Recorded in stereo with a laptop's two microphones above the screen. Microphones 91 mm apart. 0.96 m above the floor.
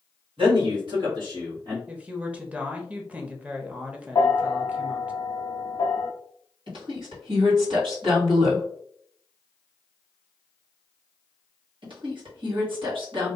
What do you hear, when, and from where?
0.4 s a man speaking: 70° right (ahead or behind), 1.4 m; by 1.8 s 50° right (ahead or behind), 1.1 m
1.9 s a woman speaking: 15° right (ahead or behind), 0.7 m
4.2 s a bell: 50° left (ahead or behind), 0.7 m
6.7 s a woman speaking: 65° right (ahead or behind), 1.6 m
11.8 s a woman speaking: 70° right (ahead or behind), 1.4 m